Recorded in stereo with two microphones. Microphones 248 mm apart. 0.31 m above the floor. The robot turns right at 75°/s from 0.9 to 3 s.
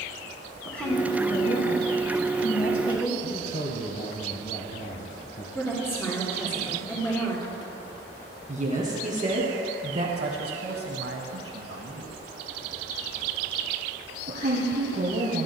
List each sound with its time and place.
0.7 s a woman speaking: 5° left, 2.5 m; by 3.1 s 165° left, 2.5 m
3.2 s a man speaking: 45° left (ahead or behind), 1.9 m
5.5 s a woman speaking: 10° left (ahead or behind), 3.5 m
8.5 s a woman speaking: 30° right (ahead or behind), 2.5 m
10.2 s a man speaking: 60° right (ahead or behind), 2.0 m
14.3 s a woman speaking: 40° right (ahead or behind), 1.9 m